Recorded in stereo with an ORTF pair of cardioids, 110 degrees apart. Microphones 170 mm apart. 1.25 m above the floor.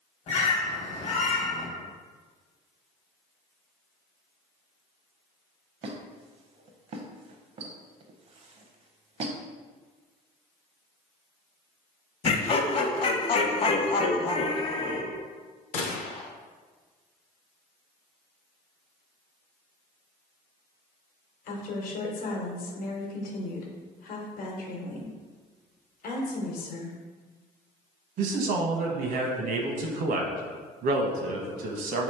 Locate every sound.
0.3 s a bird: 45° left, 1.0 m
5.8 s a squeak: 45° right, 0.6 m
12.2 s laughter: 35° left, 0.8 m
15.7 s a gunshot: 45° left, 0.7 m
21.5 s a woman speaking: 65° left, 1.0 m
28.2 s a man speaking: 60° right, 0.8 m